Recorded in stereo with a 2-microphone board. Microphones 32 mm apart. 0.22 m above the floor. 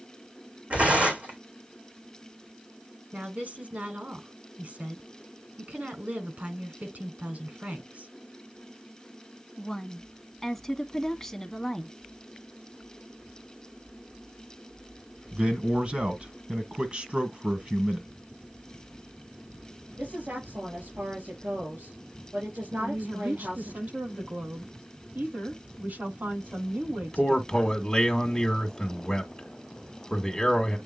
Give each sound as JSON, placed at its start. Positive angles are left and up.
{"t": 0.7, "sound": "tearing paper", "side_deg": -50, "distance_m": 3.0}
{"t": 3.1, "sound": "a woman speaking", "side_deg": -55, "distance_m": 2.0}
{"t": 9.6, "sound": "a woman speaking", "side_deg": 15, "distance_m": 1.4}
{"t": 15.3, "sound": "a man speaking", "side_deg": -35, "distance_m": 1.9}
{"t": 20.0, "sound": "a woman speaking", "side_deg": -70, "distance_m": 4.5}
{"t": 22.8, "sound": "a woman speaking", "side_deg": -75, "distance_m": 6.5}
{"t": 27.0, "sound": "a man speaking", "side_deg": 15, "distance_m": 2.0}